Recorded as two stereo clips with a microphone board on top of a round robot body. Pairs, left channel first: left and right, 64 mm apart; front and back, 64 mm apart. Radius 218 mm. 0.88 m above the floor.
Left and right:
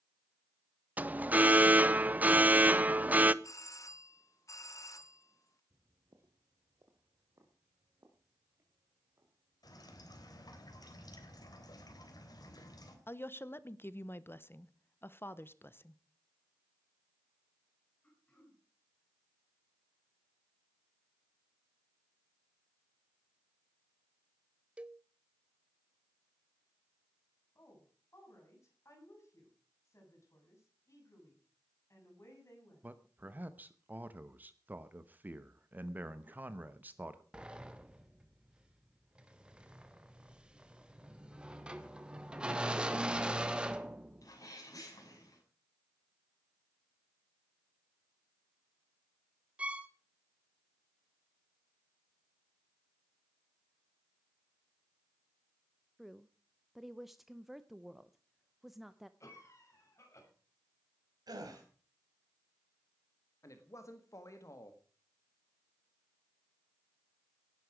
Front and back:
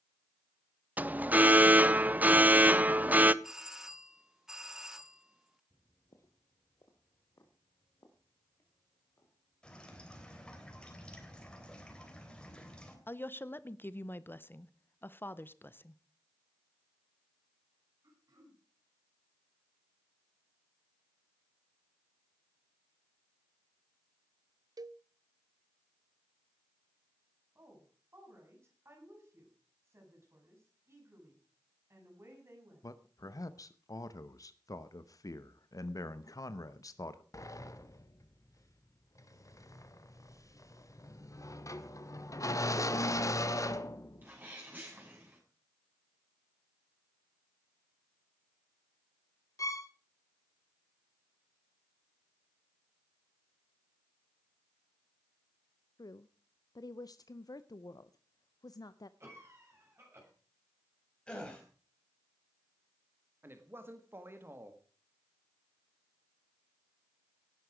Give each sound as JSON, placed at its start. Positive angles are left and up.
{"t": 1.0, "sound": "an alarm", "azimuth_deg": -135, "distance_m": 1.0}
{"t": 3.4, "sound": "a doorbell", "azimuth_deg": 100, "distance_m": 1.8}
{"t": 5.7, "sound": "footsteps", "azimuth_deg": -40, "distance_m": 0.9}
{"t": 9.6, "sound": "dripping", "azimuth_deg": 75, "distance_m": 3.0}
{"t": 13.1, "sound": "a woman speaking", "azimuth_deg": 45, "distance_m": 1.2}
{"t": 18.0, "sound": "throat clearing", "azimuth_deg": 160, "distance_m": 7.5}
{"t": 24.8, "sound": "a cowbell", "azimuth_deg": -160, "distance_m": 0.5}
{"t": 27.6, "sound": "a woman speaking", "azimuth_deg": 135, "distance_m": 7.5}
{"t": 32.8, "sound": "a man speaking", "azimuth_deg": -25, "distance_m": 1.0}
{"t": 37.3, "sound": "a sliding door", "azimuth_deg": -15, "distance_m": 1.7}
{"t": 44.2, "sound": "a sneeze", "azimuth_deg": 120, "distance_m": 8.0}
{"t": 49.6, "sound": "a violin", "azimuth_deg": -20, "distance_m": 1.7}
{"t": 56.0, "sound": "a woman speaking", "azimuth_deg": 0, "distance_m": 0.7}
{"t": 59.2, "sound": "a cough", "azimuth_deg": 135, "distance_m": 7.0}
{"t": 61.3, "sound": "a gasp", "azimuth_deg": -75, "distance_m": 4.5}
{"t": 63.4, "sound": "a man speaking", "azimuth_deg": 125, "distance_m": 1.9}